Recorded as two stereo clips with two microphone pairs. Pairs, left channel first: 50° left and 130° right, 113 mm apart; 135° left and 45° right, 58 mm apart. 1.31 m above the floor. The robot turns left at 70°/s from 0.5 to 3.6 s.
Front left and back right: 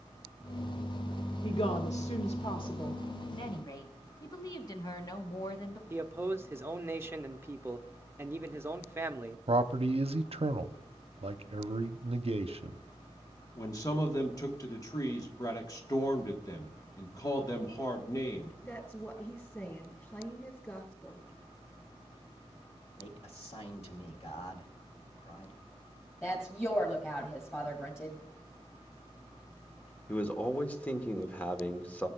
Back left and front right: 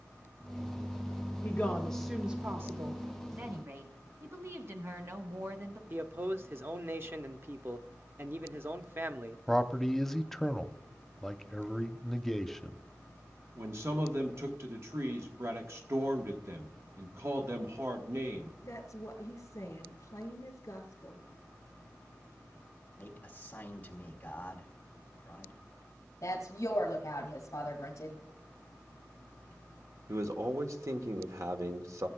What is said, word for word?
Be gone as soon as possible. At any rate, he believed in her no more than before. He opposed his own nation and people, and even his own family. Property is eternal, like every negation. When some of them took to the trees, Braddock stormed at them and called them hard names. That's what he's saying, plain as gospel. Make a sign to me, God. Right. That's your lookout, his father grunted. He was always thinking of having some,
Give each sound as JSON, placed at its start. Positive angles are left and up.
{"t": 1.4, "sound": "a woman speaking", "azimuth_deg": 90, "distance_m": 1.4}
{"t": 3.3, "sound": "a woman speaking", "azimuth_deg": 15, "distance_m": 1.0}
{"t": 5.9, "sound": "a man speaking", "azimuth_deg": -70, "distance_m": 0.7}
{"t": 9.5, "sound": "a man speaking", "azimuth_deg": -140, "distance_m": 0.6}
{"t": 13.6, "sound": "a man speaking", "azimuth_deg": -10, "distance_m": 1.2}
{"t": 18.6, "sound": "a woman speaking", "azimuth_deg": 120, "distance_m": 3.5}
{"t": 23.0, "sound": "a man speaking", "azimuth_deg": 75, "distance_m": 2.0}
{"t": 26.2, "sound": "a woman speaking", "azimuth_deg": 120, "distance_m": 2.0}
{"t": 30.1, "sound": "a man speaking", "azimuth_deg": -25, "distance_m": 1.1}